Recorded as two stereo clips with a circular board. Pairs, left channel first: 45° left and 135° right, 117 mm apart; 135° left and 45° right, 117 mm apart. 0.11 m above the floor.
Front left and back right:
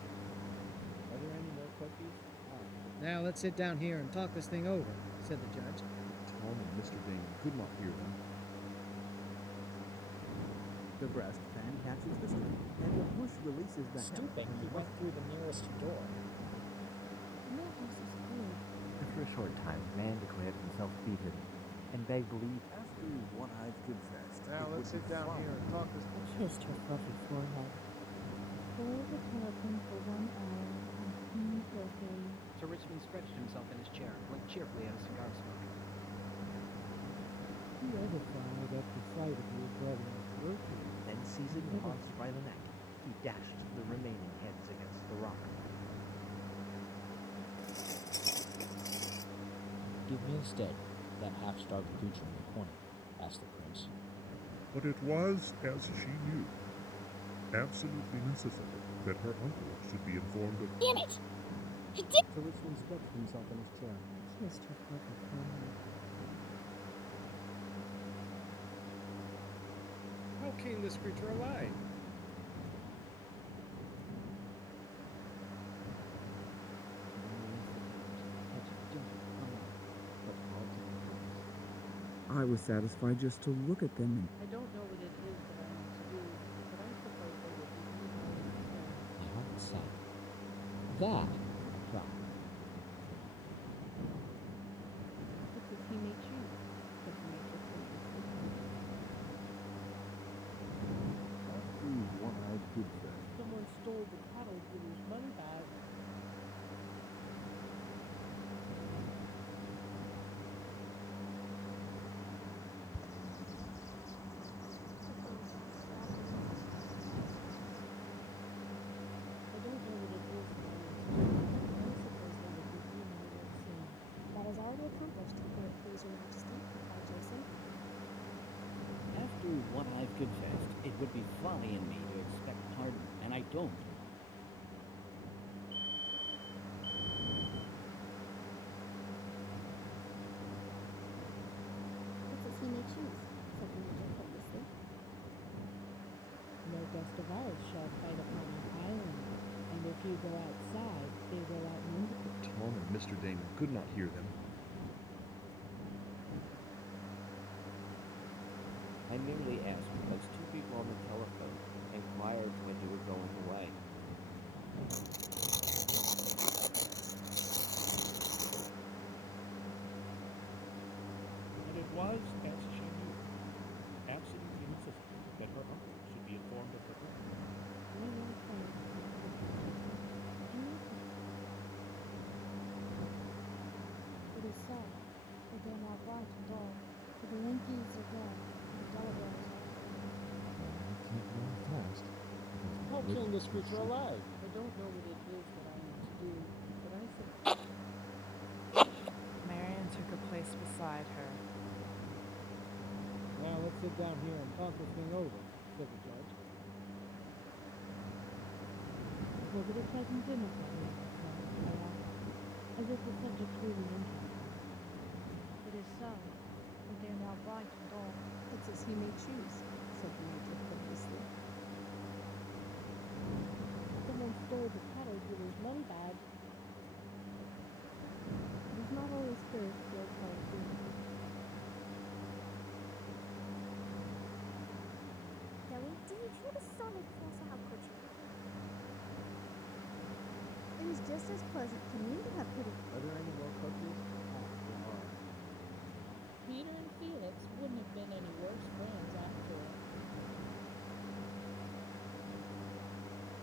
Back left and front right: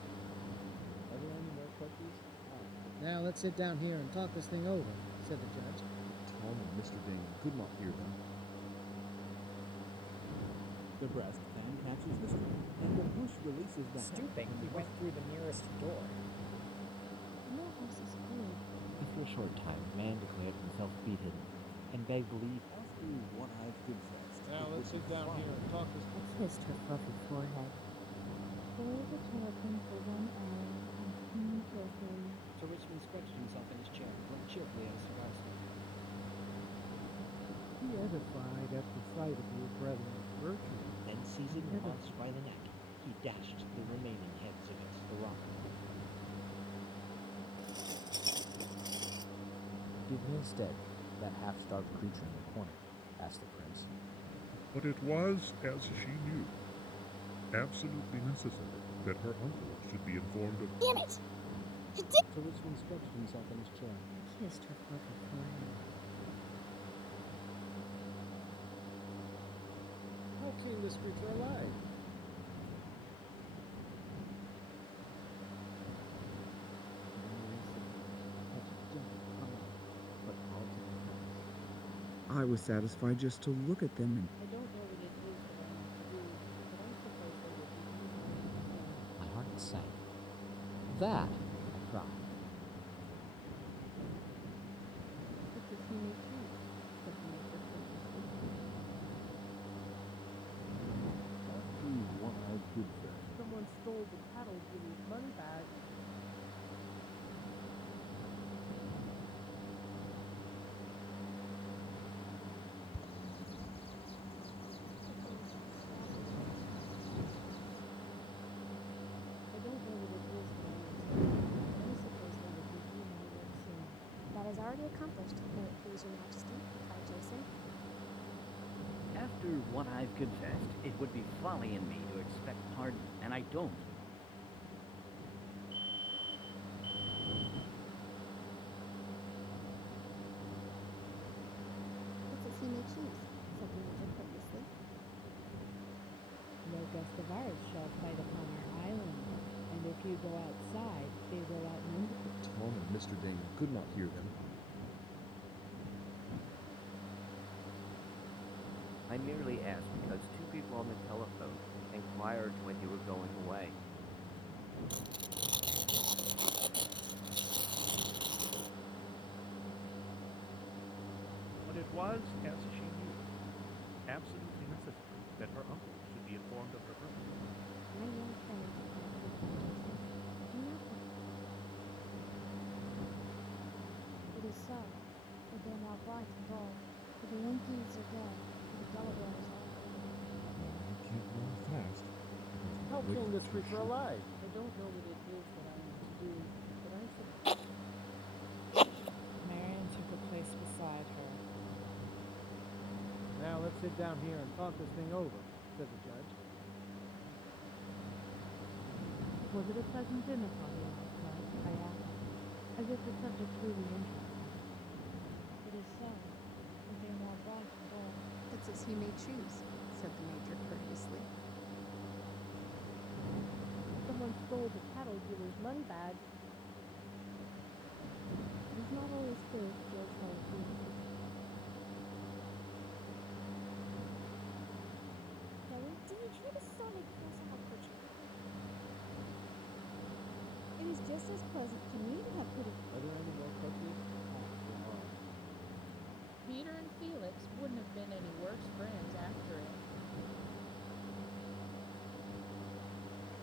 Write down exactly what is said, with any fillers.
Are there any more cookies? Oh. Now let's sit down here and talk this thing over, said the judge. Tom and Mister Dane could not hear them. The brass fan catches the string, and the push releases the Stooping, he went through the nearest door. No horse is good. After a short time, the man declared himself beaten, and begged leave. After One-Eyed Kid Fest. Now let's sit down here and talk this. I kissed her fluffy forehead. Hold the terrapin for one hour and clean carefully. Terichny stretched himself in his chair and looked cheerfully at his cigar smoke. He edified at the sight of your brethren's virtue. Then seizing the horse by the neck, he dashed the remaining heads against the rock. Give me instead that half-starved creature in the corner, asked the prince. But it was, as she knew, absolutely necessary that her uncle should be informed of... Damn it! He did... So Richmond stretched himself in his chair. I kissed her fluffy forehead. How came this creature alive? I was satisfied just to look at them. And I don't know what it is that I want to do, but I suppose they would be easy. My heart sank. That, I cried. Because he may choose, said the most suspicious. After One-Eyed Kid Fest. Someone stole the cattle dealer's money bag. Is already accomplished, may it please your majesty, replied Jason. After One-Eyed Kid Fest, it would be folly in me to expect pardon, and I don't. Because he may choose, said the major courteously. No guest of ours shall fight upon our island, and if we go outside, they will outnumber. Tom and Mister Dane could not hear them. I merely asked because two people on the telephone inquired when you were going away. But it was, as she knew, absolutely necessary that her uncle should be informed of her birth. It is so. They go now bright and dull, for the Yankees are dead. Delawares also. Well, I can't run fast. How came this creature alive? I don't know what it is that I am to do, but I suppose... Marion took a place beside her. Now let's sit down here and talk this thing over, said the judge. Was it a pleasant dinner party last night? I asked, as if the subject really interested me. It is so. But they are now bright and dull. It's as he may choose, said the major courteously. Someone stole the cattle dealer's money bag. It is not always fair to judge by appearances. Kelly, did you try to sell a castle country? It is just as pleasant to me to have pity. Are there any more cookies? Peter and Felix wouldn't have been any worse friends after it.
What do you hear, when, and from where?
1.1 s a man speaking: 155° left
3.0 s a man speaking: 40° right
6.1 s a man speaking: 5° right
11.0 s a man speaking: 15° right
14.0 s a man speaking: 110° right
17.5 s a woman speaking: 95° right
19.0 s a man speaking: 15° right
22.7 s a man speaking: 110° left
24.4 s a man speaking: 75° right
26.1 s a woman speaking: 100° right
28.8 s a woman speaking: 15° right
32.6 s a man speaking: 55° right
37.8 s a man speaking: 115° right
41.0 s a man speaking: 20° right
47.6 s dishes clattering: 5° right
50.1 s a man speaking: 75° left
54.7 s a man speaking: 175° right
60.8 s a shout: 10° left
62.3 s a man speaking: 165° left
64.2 s a woman speaking: 45° left
70.4 s a man speaking: 40° right
77.2 s a man speaking: 170° right
82.3 s a woman speaking: 45° left
84.4 s a woman speaking: 145° left
89.2 s a man speaking: 40° left
95.5 s a woman speaking: 15° left
101.5 s a man speaking: 95° left
103.4 s a woman speaking: 165° right
112.9 s a bird: 110° left
119.5 s a woman speaking: 170° right
124.3 s a woman speaking: 40° left
129.1 s a man speaking: 55° left
135.7 s a fire alarm: straight behind
142.3 s a woman speaking: 10° left
146.7 s a woman speaking: 70° left
152.2 s a man speaking: 120° left
159.1 s a man speaking: 120° right
164.9 s tearing paper: 10° right
171.7 s a man speaking: 35° left
177.9 s a woman speaking: 130° right
184.3 s a woman speaking: 75° left
190.6 s a man speaking: 170° right
192.9 s a man speaking: 65° left
194.4 s a woman speaking: 90° right
197.4 s a zipper: 130° left
199.4 s a woman speaking: 40° right
203.4 s a man speaking: 135° right
209.5 s a woman speaking: 125° right
215.7 s a woman speaking: 140° left
218.5 s a woman speaking: 45° left
224.1 s a woman speaking: 40° left
228.7 s a woman speaking: 15° right
235.7 s a woman speaking: 25° right
240.8 s a woman speaking: 15° right
242.9 s a man speaking: 10° right
246.5 s a woman speaking: 140° right